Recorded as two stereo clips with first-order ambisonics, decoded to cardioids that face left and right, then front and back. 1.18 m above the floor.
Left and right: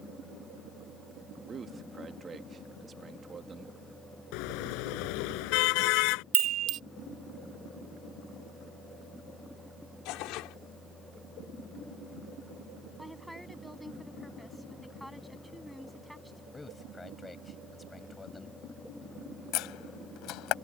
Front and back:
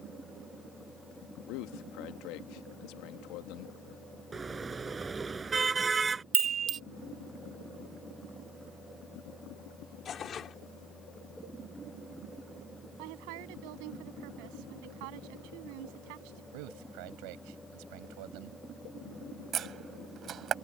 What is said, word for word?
Ruth, cried Drake, and sprang toward them. I have hired a building for the purpose, with a cottage of two rooms attached. Ruth, cried Drake, and sprang toward them.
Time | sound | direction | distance
1.5 | a man speaking | 20° right | ?
4.3 | a car horn | 105° left | ?
6.3 | a chime | 125° right | ?
10.1 | tearing paper | 65° left | ?
13.0 | a woman speaking | straight behind | ?
16.5 | a man speaking | 170° left | ?
19.5 | a door slam | 125° left | ?